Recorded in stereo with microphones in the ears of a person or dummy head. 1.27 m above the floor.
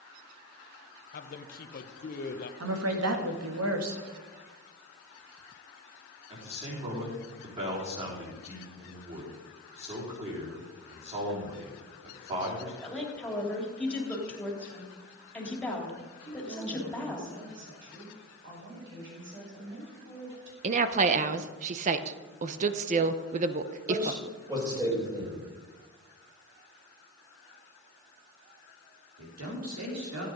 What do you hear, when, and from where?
1.1 s a man speaking: 50° left (ahead or behind), 0.9 m
2.6 s a woman speaking: 80° right, 1.8 m
6.3 s a man speaking: 30° right (ahead or behind), 4 m
12.8 s a woman speaking: 5° left (ahead or behind), 3 m
16.2 s a woman speaking: 70° right (ahead or behind), 6 m
20.6 s a woman speaking: 45° right (ahead or behind), 0.7 m
23.9 s a man speaking: 25° right (ahead or behind), 4.5 m
29.2 s a man speaking: 85° right, 4 m